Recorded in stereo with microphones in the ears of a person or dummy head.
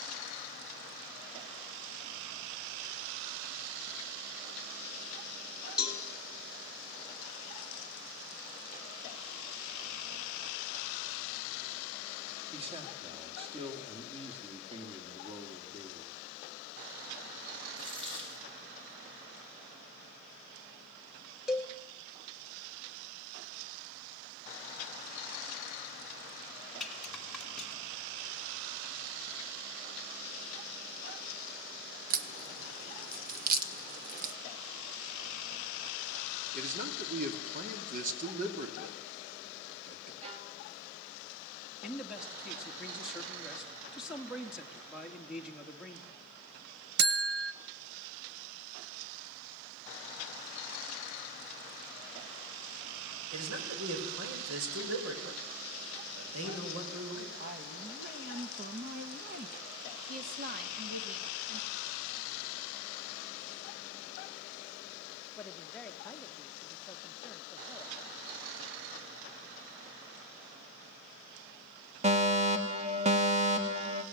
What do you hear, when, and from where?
5.8 s a cowbell: 10° right (ahead or behind), 3 m
12.5 s a man speaking: 25° right (ahead or behind), 2.5 m
17.8 s a dropped coin: 35° right (ahead or behind), 7 m
21.5 s a cowbell: centre (ahead or behind), 1.7 m
26.8 s a rattle: 5° right (ahead or behind), 3 m
32.1 s a crack: 55° right (ahead or behind), 1.5 m
36.5 s a man speaking: 50° right (ahead or behind), 3.5 m
40.2 s a violin: 40° right (ahead or behind), 1.9 m
41.8 s a man speaking: 5° right (ahead or behind), 2.5 m
47.0 s a buzzer: 55° right (ahead or behind), 0.8 m
53.3 s a man speaking: 85° right, 5.5 m
57.4 s a woman speaking: 45° right (ahead or behind), 1.9 m
60.1 s a woman speaking: 55° right (ahead or behind), 2 m
65.4 s a woman speaking: 10° left (ahead or behind), 0.8 m
72.0 s a fire alarm: 25° right (ahead or behind), 2 m